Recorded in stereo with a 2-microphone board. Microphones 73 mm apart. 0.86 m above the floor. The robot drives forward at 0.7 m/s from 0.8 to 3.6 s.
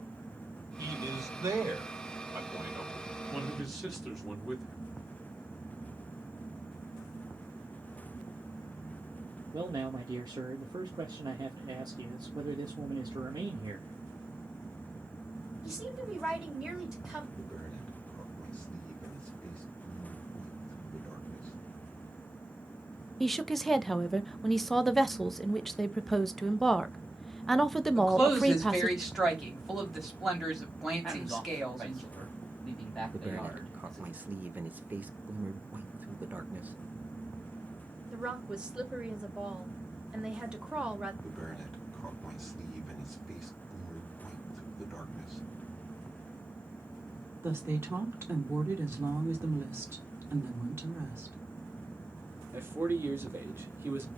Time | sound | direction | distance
0.8 | a man speaking | 55° right (ahead or behind) | 1.4 m
3.3 | a man speaking | centre (ahead or behind) | 2.5 m
9.5 | a man speaking | 65° right (ahead or behind) | 0.8 m
15.6 | a woman speaking | 5° right (ahead or behind) | 3.5 m
17.4 | a man speaking | 10° left (ahead or behind) | 3 m
23.2 | a woman speaking | 5° left (ahead or behind) | 0.5 m
27.9 | a woman speaking | centre (ahead or behind) | 2.5 m
31.0 | a man speaking | 5° left (ahead or behind) | 1.8 m
33.1 | a man speaking | 25° right (ahead or behind) | 0.6 m
38.1 | a woman speaking | 15° right (ahead or behind) | 1.1 m
41.2 | a man speaking | centre (ahead or behind) | 3 m
47.4 | a woman speaking | 35° right (ahead or behind) | 1.8 m
52.5 | a man speaking | 30° right (ahead or behind) | 1.2 m